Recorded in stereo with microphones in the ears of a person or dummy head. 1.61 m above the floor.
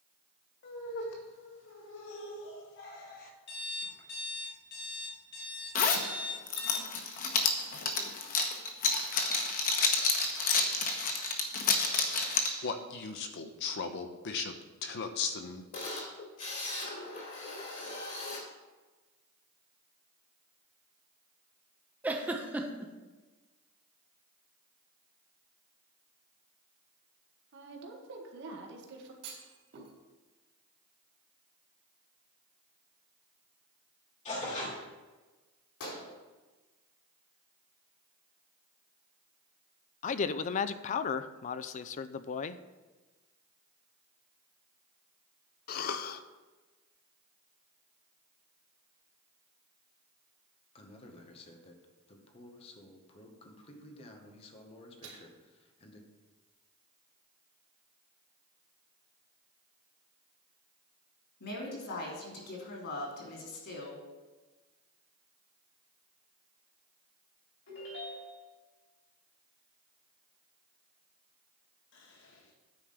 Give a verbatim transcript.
What useful trouble, Bishop Tillotson? I don't think that is good for... I did it with a magic powder, modestly asserted the boy. Another letter said that the poor soul broke completely down when he saw Laura's picture, and that... Mary desires you to give her love to Missus Steele.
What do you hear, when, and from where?
0.6 s laughter: 65° left (ahead or behind), 2.5 m; by 3.3 s 50° left (ahead or behind), 2.5 m
3.5 s an alarm clock: 60° left (ahead or behind), 3 m
5.8 s a zipper: 45° left (ahead or behind), 1.0 m
12.6 s a man speaking: 60° left (ahead or behind), 0.9 m
15.7 s a camera shutter: 40° left (ahead or behind), 1.9 m
22.0 s a giggle: 5° right (ahead or behind), 1.0 m
27.5 s a woman speaking: 65° right (ahead or behind), 1.7 m
29.2 s a clunk: 55° right (ahead or behind), 2 m
34.2 s tearing paper: 45° left (ahead or behind), 3 m
35.8 s a gunshot: 75° left (ahead or behind), 4 m
40.0 s a man speaking: 45° left (ahead or behind), 0.5 m
45.7 s a cough: 55° left (ahead or behind), 0.8 m
50.8 s a man speaking: 35° left (ahead or behind), 1.7 m
55.0 s a microwave: 65° right (ahead or behind), 3 m
61.4 s a woman speaking: 65° left (ahead or behind), 3 m
67.7 s a ringtone: 75° left (ahead or behind), 4 m
71.9 s whispering: 80° left, 1.3 m